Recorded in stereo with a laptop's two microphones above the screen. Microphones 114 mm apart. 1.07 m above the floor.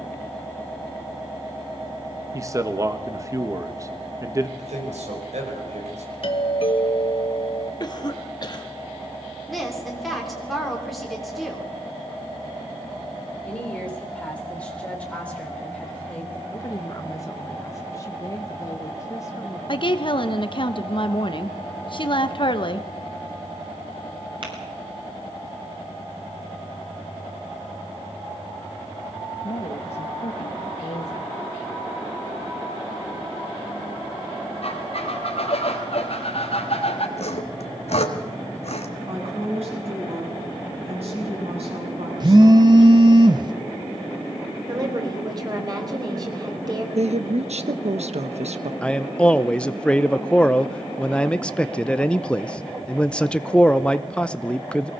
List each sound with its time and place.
2.3 s a man speaking: 30° right (ahead or behind), 1.4 m
4.6 s a man speaking: 80° right, 5 m
6.2 s a doorbell: 50° left (ahead or behind), 1.8 m
7.8 s a cough: 40° left (ahead or behind), 1.8 m
9.5 s a woman speaking: centre (ahead or behind), 3 m
13.4 s a woman speaking: 10° left (ahead or behind), 3 m
16.5 s a woman speaking: 25° left (ahead or behind), 1.0 m
19.7 s a woman speaking: 45° left (ahead or behind), 1.1 m
24.4 s tapping: 45° right (ahead or behind), 6 m
29.4 s a woman speaking: 70° left (ahead or behind), 1.5 m
34.6 s a squeak: 60° left (ahead or behind), 2 m
37.2 s sawing: 65° left (ahead or behind), 1.5 m
39.1 s a woman speaking: 60° right (ahead or behind), 8 m
42.2 s a phone buzzing: 40° right (ahead or behind), 1.1 m
44.7 s a woman speaking: 35° right (ahead or behind), 4.5 m
47.0 s a woman speaking: 70° right (ahead or behind), 1.0 m
48.8 s a man speaking: 10° left (ahead or behind), 0.6 m